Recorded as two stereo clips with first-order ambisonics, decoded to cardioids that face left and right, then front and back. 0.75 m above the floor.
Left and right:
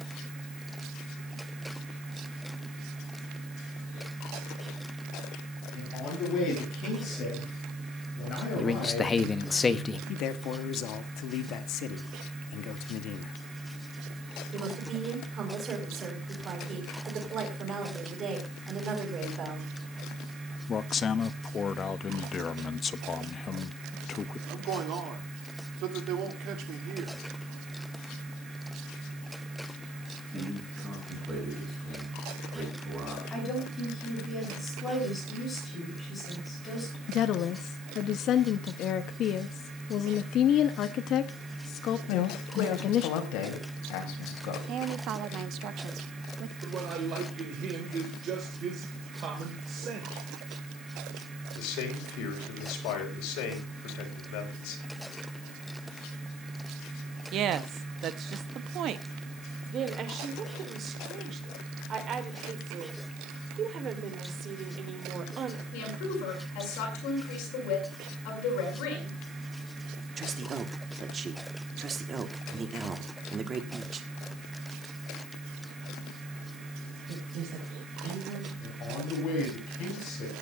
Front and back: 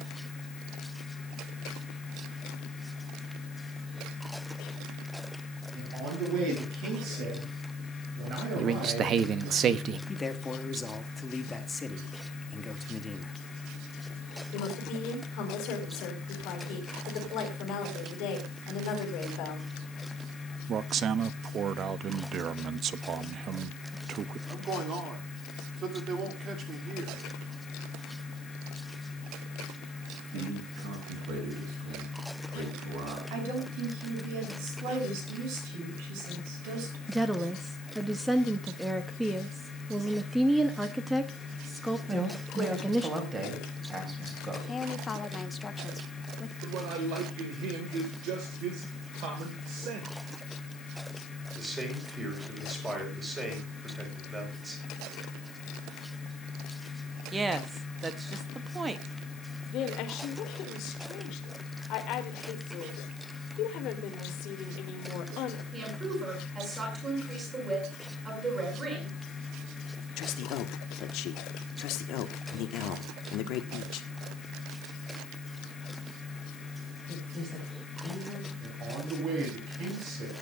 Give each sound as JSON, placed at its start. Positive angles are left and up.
{"t": 5.7, "sound": "a man speaking", "azimuth_deg": 145, "distance_m": 9.5}
{"t": 8.6, "sound": "a man speaking", "azimuth_deg": 150, "distance_m": 0.8}
{"t": 10.1, "sound": "a man speaking", "azimuth_deg": 75, "distance_m": 1.1}
{"t": 14.5, "sound": "a woman speaking", "azimuth_deg": -35, "distance_m": 5.0}
{"t": 20.7, "sound": "a man speaking", "azimuth_deg": 140, "distance_m": 0.5}
{"t": 24.5, "sound": "a man speaking", "azimuth_deg": -120, "distance_m": 2.5}
{"t": 30.3, "sound": "a man speaking", "azimuth_deg": -165, "distance_m": 6.5}
{"t": 33.3, "sound": "a woman speaking", "azimuth_deg": 175, "distance_m": 8.5}
{"t": 37.1, "sound": "a woman speaking", "azimuth_deg": 95, "distance_m": 0.8}
{"t": 42.1, "sound": "a man speaking", "azimuth_deg": 110, "distance_m": 3.5}
{"t": 44.7, "sound": "a woman speaking", "azimuth_deg": -65, "distance_m": 1.2}
{"t": 46.6, "sound": "a man speaking", "azimuth_deg": -145, "distance_m": 2.5}
{"t": 51.6, "sound": "a man speaking", "azimuth_deg": 105, "distance_m": 4.5}
{"t": 57.3, "sound": "a woman speaking", "azimuth_deg": -110, "distance_m": 0.8}
{"t": 59.6, "sound": "a woman speaking", "azimuth_deg": -35, "distance_m": 2.5}
{"t": 65.7, "sound": "a woman speaking", "azimuth_deg": 110, "distance_m": 7.0}
{"t": 70.2, "sound": "a man speaking", "azimuth_deg": -25, "distance_m": 1.5}
{"t": 77.1, "sound": "a woman speaking", "azimuth_deg": -110, "distance_m": 7.0}
{"t": 78.6, "sound": "a man speaking", "azimuth_deg": 135, "distance_m": 7.0}